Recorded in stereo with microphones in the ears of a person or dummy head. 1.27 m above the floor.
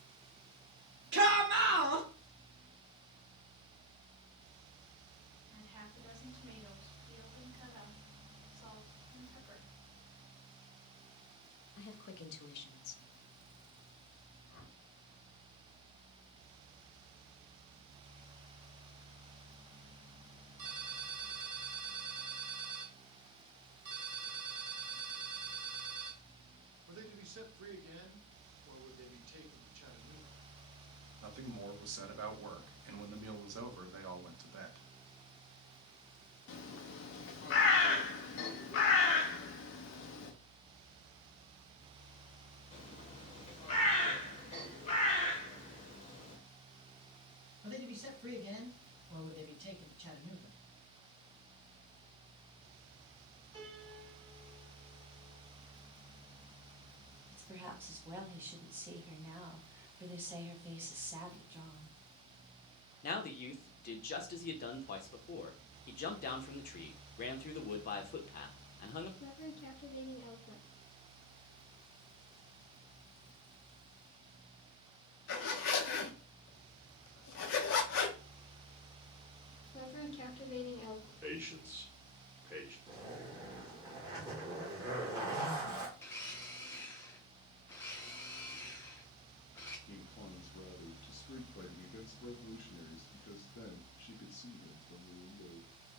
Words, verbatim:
Come on! And half a dozen tomatoes, peeled and cut up, salt and pepper. I have quick intuitions. Were they to be set free again, or would they be taken to Chattanooga? Nothing more was said about work, and when the meal was over, they all went to bed. Are they to be set free again, or would they be taken to Chattanooga? It's perhaps as well he shouldn't see her now, for they say her face is sadly drawn. Now the youth did just as he had done twice before. He jumped down from the tree, ran through the wood by a footpath, and hung a clever and captivating elephant. Clever and captivating elephant. Patience. Patience. King Kwan's rather to street fighting against revolutionaries because then she could see him from the window.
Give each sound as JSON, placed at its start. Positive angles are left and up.
{"t": 1.1, "sound": "a shout", "side_deg": -55, "distance_m": 1.1}
{"t": 5.5, "sound": "a woman speaking", "side_deg": -25, "distance_m": 1.3}
{"t": 11.8, "sound": "a woman speaking", "side_deg": 55, "distance_m": 0.6}
{"t": 14.4, "sound": "a whoosh", "side_deg": 70, "distance_m": 1.0}
{"t": 20.6, "sound": "a ringtone", "side_deg": -60, "distance_m": 1.0}
{"t": 26.9, "sound": "a man speaking", "side_deg": -80, "distance_m": 0.9}
{"t": 31.2, "sound": "a man speaking", "side_deg": -75, "distance_m": 0.7}
{"t": 36.5, "sound": "a bird", "side_deg": 65, "distance_m": 0.5}
{"t": 42.7, "sound": "a bird", "side_deg": 35, "distance_m": 0.6}
{"t": 47.6, "sound": "a man speaking", "side_deg": -25, "distance_m": 1.5}
{"t": 53.5, "sound": "a piano", "side_deg": -25, "distance_m": 1.5}
{"t": 57.3, "sound": "a woman speaking", "side_deg": -15, "distance_m": 0.9}
{"t": 63.0, "sound": "a man speaking", "side_deg": 50, "distance_m": 0.6}
{"t": 69.2, "sound": "a woman speaking", "side_deg": 50, "distance_m": 0.5}
{"t": 75.3, "sound": "a zipper", "side_deg": 75, "distance_m": 0.7}
{"t": 79.7, "sound": "a woman speaking", "side_deg": 30, "distance_m": 0.7}
{"t": 81.2, "sound": "a man speaking", "side_deg": -10, "distance_m": 0.7}
{"t": 82.9, "sound": "a zipper", "side_deg": -20, "distance_m": 0.9}
{"t": 86.0, "sound": "a blender", "side_deg": 15, "distance_m": 0.5}
{"t": 89.9, "sound": "a man speaking", "side_deg": 50, "distance_m": 0.7}